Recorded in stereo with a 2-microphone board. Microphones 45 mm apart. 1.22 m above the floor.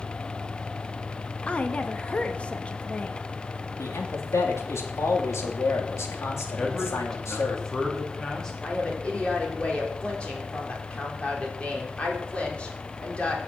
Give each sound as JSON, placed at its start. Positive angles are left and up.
{"t": 1.5, "sound": "a woman speaking", "side_deg": 25, "distance_m": 1.3}
{"t": 3.8, "sound": "a man speaking", "side_deg": 80, "distance_m": 3.0}
{"t": 6.6, "sound": "a man speaking", "side_deg": 10, "distance_m": 3.0}
{"t": 8.6, "sound": "a woman speaking", "side_deg": 25, "distance_m": 4.0}